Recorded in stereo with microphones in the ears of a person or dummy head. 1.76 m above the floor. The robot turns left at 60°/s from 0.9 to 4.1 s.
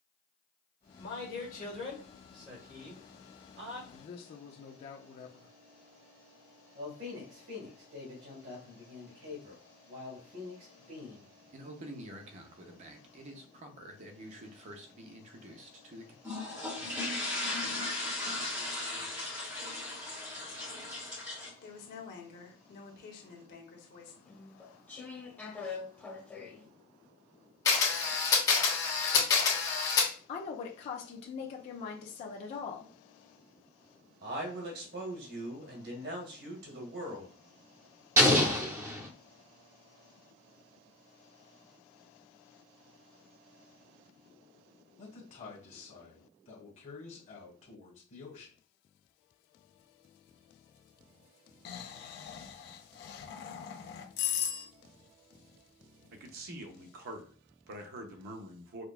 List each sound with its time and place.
1.0 s a man speaking: 80° left, 2.0 m; by 3.8 s 85° right, 2.0 m
3.9 s a man speaking: 25° left (ahead or behind), 0.6 m; by 5.5 s 35° left (ahead or behind), 0.6 m
6.8 s a man speaking: 70° right (ahead or behind), 1.8 m
11.5 s a man speaking: 35° right (ahead or behind), 0.7 m
16.2 s a toilet flushing: 10° right (ahead or behind), 1.5 m
21.6 s a woman speaking: 60° left (ahead or behind), 1.3 m
24.2 s chewing: 10° left (ahead or behind), 0.9 m
27.6 s a camera shutter: 25° left (ahead or behind), 1.4 m
30.3 s a woman speaking: 40° left (ahead or behind), 0.8 m
34.2 s a man speaking: 60° right (ahead or behind), 1.6 m
38.2 s an explosion: 15° right (ahead or behind), 0.8 m
45.0 s a man speaking: 40° left (ahead or behind), 1.2 m
51.6 s snoring: 60° left (ahead or behind), 0.7 m
54.2 s a doorbell: 55° left (ahead or behind), 0.7 m
56.1 s a man speaking: 60° right (ahead or behind), 0.7 m